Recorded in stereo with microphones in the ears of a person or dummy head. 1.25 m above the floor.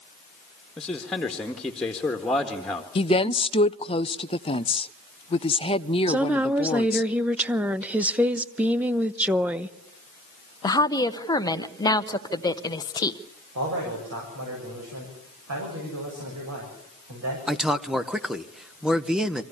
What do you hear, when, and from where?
0.8 s a man speaking: 10° left (ahead or behind), 1.7 m
3.0 s a woman speaking: 20° left (ahead or behind), 0.5 m
6.1 s a woman speaking: 5° right (ahead or behind), 0.8 m
10.6 s a woman speaking: 20° left (ahead or behind), 0.9 m
13.6 s a man speaking: 85° right, 6.5 m
17.5 s a man speaking: 5° right (ahead or behind), 0.9 m